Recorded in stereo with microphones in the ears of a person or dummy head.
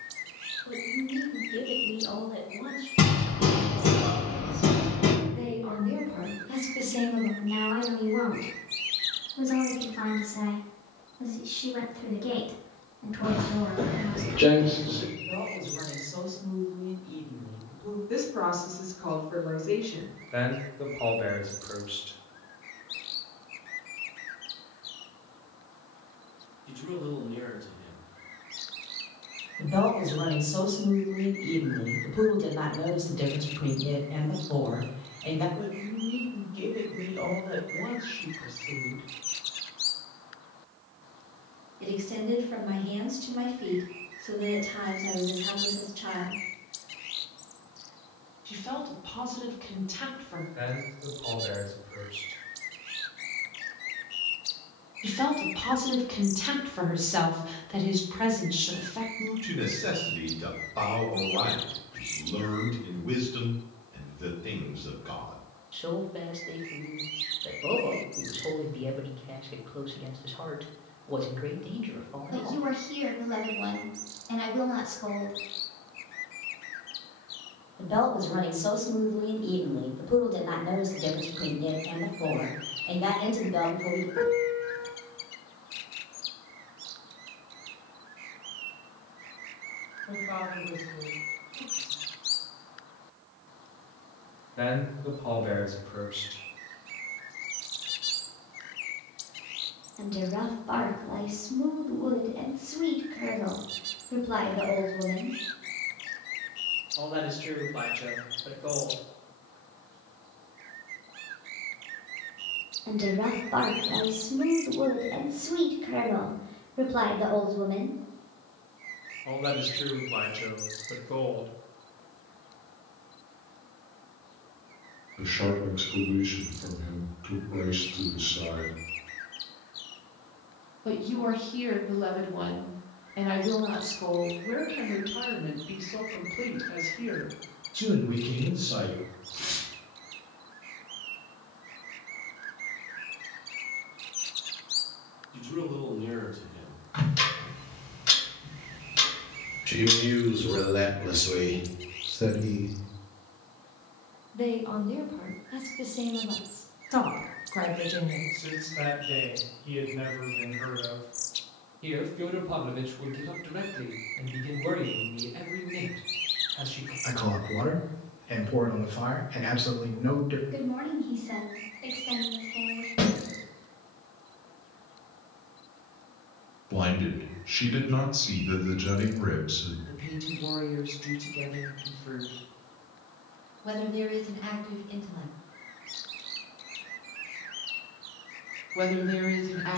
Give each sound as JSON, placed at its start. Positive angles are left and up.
{"t": 0.7, "sound": "a woman speaking", "side_deg": 55, "distance_m": 1.1}
{"t": 3.0, "sound": "hammering", "side_deg": 30, "distance_m": 1.2}
{"t": 5.3, "sound": "a woman speaking", "side_deg": 40, "distance_m": 1.0}
{"t": 7.4, "sound": "a woman speaking", "side_deg": 60, "distance_m": 1.3}
{"t": 13.2, "sound": "footsteps", "side_deg": 10, "distance_m": 1.9}
{"t": 15.1, "sound": "a woman speaking", "side_deg": 15, "distance_m": 1.3}
{"t": 18.1, "sound": "a woman speaking", "side_deg": 70, "distance_m": 1.4}
{"t": 20.3, "sound": "a man speaking", "side_deg": 5, "distance_m": 0.6}
{"t": 26.7, "sound": "a man speaking", "side_deg": 75, "distance_m": 1.4}
{"t": 29.6, "sound": "a woman speaking", "side_deg": 20, "distance_m": 1.5}
{"t": 35.5, "sound": "a woman speaking", "side_deg": 20, "distance_m": 1.4}
{"t": 41.8, "sound": "a woman speaking", "side_deg": -45, "distance_m": 0.8}
{"t": 48.5, "sound": "a woman speaking", "side_deg": 10, "distance_m": 1.0}
{"t": 50.5, "sound": "a man speaking", "side_deg": 60, "distance_m": 1.3}
{"t": 55.0, "sound": "a woman speaking", "side_deg": -5, "distance_m": 0.8}
{"t": 59.2, "sound": "a man speaking", "side_deg": -20, "distance_m": 0.8}
{"t": 65.7, "sound": "a man speaking", "side_deg": -10, "distance_m": 0.7}
{"t": 72.3, "sound": "a woman speaking", "side_deg": 65, "distance_m": 1.3}
{"t": 77.8, "sound": "a woman speaking", "side_deg": 25, "distance_m": 1.1}
{"t": 84.2, "sound": "a piano", "side_deg": 45, "distance_m": 0.9}
{"t": 90.1, "sound": "a woman speaking", "side_deg": 65, "distance_m": 1.5}
{"t": 94.6, "sound": "a man speaking", "side_deg": 65, "distance_m": 1.7}
{"t": 100.0, "sound": "a woman speaking", "side_deg": 5, "distance_m": 0.8}
{"t": 107.0, "sound": "a man speaking", "side_deg": -10, "distance_m": 0.9}
{"t": 112.9, "sound": "a woman speaking", "side_deg": -25, "distance_m": 0.7}
{"t": 119.2, "sound": "a man speaking", "side_deg": 55, "distance_m": 0.6}
{"t": 125.2, "sound": "a man speaking", "side_deg": -25, "distance_m": 0.9}
{"t": 130.8, "sound": "a woman speaking", "side_deg": 35, "distance_m": 0.7}
{"t": 134.4, "sound": "a woman speaking", "side_deg": 50, "distance_m": 1.0}
{"t": 137.7, "sound": "a man speaking", "side_deg": -25, "distance_m": 0.9}
{"t": 139.3, "sound": "tearing paper", "side_deg": -5, "distance_m": 1.1}
{"t": 145.3, "sound": "a man speaking", "side_deg": 70, "distance_m": 1.6}
{"t": 146.9, "sound": "ticking", "side_deg": 65, "distance_m": 1.4}
{"t": 149.7, "sound": "a man speaking", "side_deg": 15, "distance_m": 1.0}
{"t": 154.3, "sound": "a woman speaking", "side_deg": 25, "distance_m": 0.7}
{"t": 156.9, "sound": "a woman speaking", "side_deg": 70, "distance_m": 0.6}
{"t": 158.3, "sound": "a man speaking", "side_deg": 15, "distance_m": 1.3}
{"t": 161.8, "sound": "a man speaking", "side_deg": -40, "distance_m": 0.7}
{"t": 167.0, "sound": "a man speaking", "side_deg": 30, "distance_m": 0.8}
{"t": 170.5, "sound": "a woman speaking", "side_deg": 15, "distance_m": 1.3}
{"t": 173.0, "sound": "a snare drum", "side_deg": 40, "distance_m": 1.8}
{"t": 176.7, "sound": "a man speaking", "side_deg": 75, "distance_m": 0.9}
{"t": 179.9, "sound": "a woman speaking", "side_deg": 75, "distance_m": 0.6}
{"t": 183.6, "sound": "a woman speaking", "side_deg": 65, "distance_m": 1.6}
{"t": 188.8, "sound": "a woman speaking", "side_deg": 25, "distance_m": 1.0}